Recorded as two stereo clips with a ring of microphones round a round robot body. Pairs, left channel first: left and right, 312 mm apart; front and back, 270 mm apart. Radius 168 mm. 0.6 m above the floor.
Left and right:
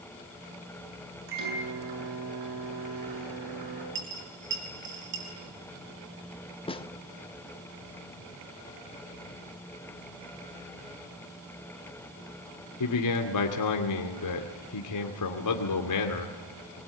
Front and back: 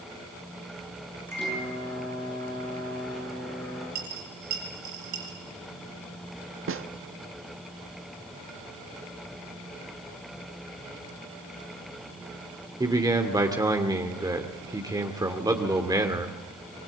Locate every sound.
1.3 s a microwave: 85° right, 9 m
4.0 s a dropped coin: 145° right, 6.5 m
6.7 s a snare drum: 160° left, 1.3 m
12.8 s a man speaking: 105° left, 2.5 m